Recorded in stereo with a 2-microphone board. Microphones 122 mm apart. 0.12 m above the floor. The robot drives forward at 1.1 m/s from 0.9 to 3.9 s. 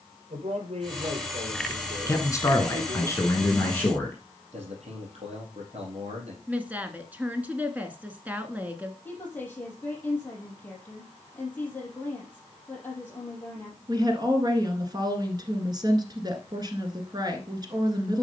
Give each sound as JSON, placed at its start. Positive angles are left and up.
{"t": 0.3, "sound": "a man speaking", "side_deg": -55, "distance_m": 4.0}
{"t": 2.1, "sound": "a man speaking", "side_deg": 25, "distance_m": 1.4}
{"t": 4.5, "sound": "a man speaking", "side_deg": -60, "distance_m": 4.0}
{"t": 6.5, "sound": "a woman speaking", "side_deg": -15, "distance_m": 1.2}
{"t": 9.1, "sound": "a woman speaking", "side_deg": 15, "distance_m": 4.5}
{"t": 13.9, "sound": "a woman speaking", "side_deg": -35, "distance_m": 1.9}